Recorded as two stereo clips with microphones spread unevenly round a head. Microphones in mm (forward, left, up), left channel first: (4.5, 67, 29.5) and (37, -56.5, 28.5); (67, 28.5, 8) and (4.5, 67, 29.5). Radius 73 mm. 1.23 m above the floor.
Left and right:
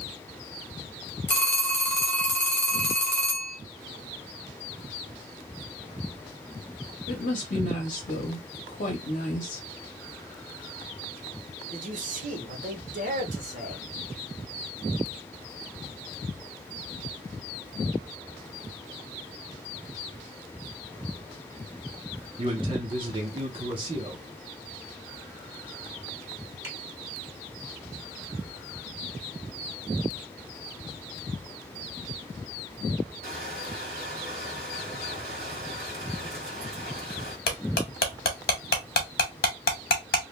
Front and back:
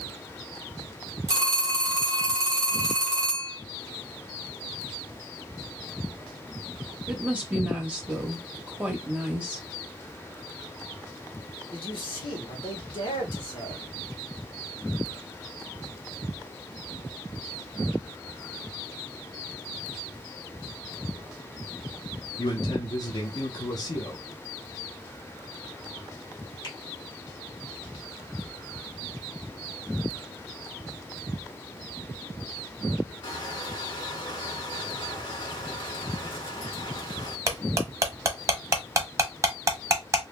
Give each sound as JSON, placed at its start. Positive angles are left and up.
{"t": 1.3, "sound": "a phone ringing", "azimuth_deg": 180, "distance_m": 0.8}
{"t": 7.1, "sound": "a woman speaking", "azimuth_deg": 80, "distance_m": 1.0}
{"t": 11.7, "sound": "a man speaking", "azimuth_deg": -50, "distance_m": 1.1}
{"t": 22.4, "sound": "a man speaking", "azimuth_deg": -25, "distance_m": 0.7}
{"t": 26.6, "sound": "a finger snap", "azimuth_deg": -5, "distance_m": 1.6}
{"t": 33.2, "sound": "crushing", "azimuth_deg": -50, "distance_m": 1.6}
{"t": 37.5, "sound": "cutlery clinking", "azimuth_deg": 115, "distance_m": 0.9}